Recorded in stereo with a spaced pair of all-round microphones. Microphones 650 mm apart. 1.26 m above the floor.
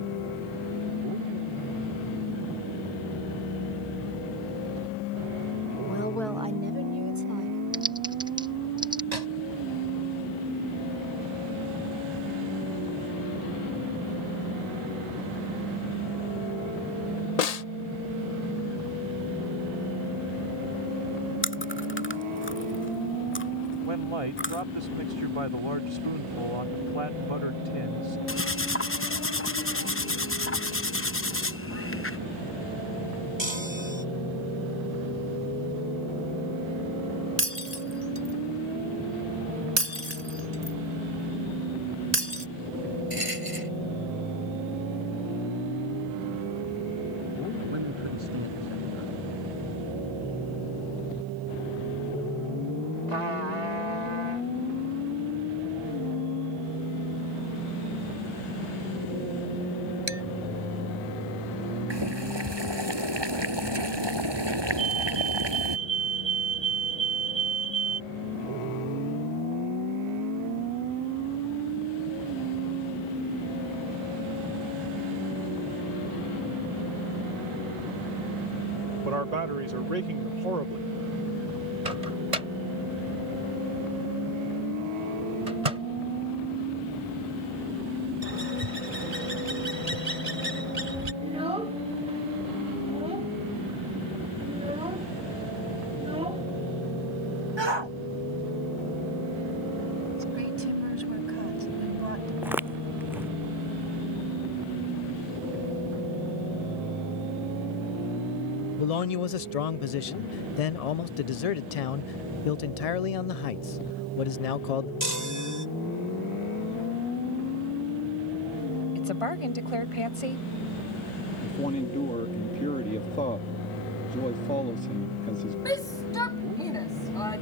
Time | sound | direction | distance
5.9 | a woman speaking | 30° left (ahead or behind) | ?
7.7 | typing on a keyboard | 10° right (ahead or behind) | ?
9.1 | a microwave | 90° right | ?
17.4 | a snare drum | 70° left (ahead or behind) | ?
21.4 | chewing | 20° left (ahead or behind) | ?
23.9 | a man speaking | 55° right (ahead or behind) | ?
28.3 | cutlery clinking | 20° left (ahead or behind) | ?
33.4 | a chime | 40° right (ahead or behind) | ?
37.4 | breaking glass | 75° right (ahead or behind) | ?
43.1 | a rattle | 50° right (ahead or behind) | ?
47.6 | a man speaking | 45° right (ahead or behind) | ?
53.1 | a trumpet | 80° right | ?
60.1 | dishes clattering | 70° right (ahead or behind) | ?
61.9 | boiling | 40° right (ahead or behind) | ?
64.8 | a fire alarm | 30° right (ahead or behind) | ?
79.0 | a man speaking | 75° right (ahead or behind) | ?
81.8 | a microwave | 70° right (ahead or behind) | ?
88.2 | a bird | 70° right (ahead or behind) | ?
91.2 | a child speaking | 10° right (ahead or behind) | ?
97.6 | a shout | 40° right (ahead or behind) | ?
100.3 | a woman speaking | 70° right (ahead or behind) | ?
102.4 | footsteps | 5° right (ahead or behind) | ?
108.8 | a man speaking | 65° left (ahead or behind) | ?
115.0 | a chime | 30° right (ahead or behind) | ?
119.0 | a woman speaking | 50° left (ahead or behind) | ?
121.4 | a man speaking | 10° left (ahead or behind) | ?
125.7 | a shout | 5° left (ahead or behind) | ?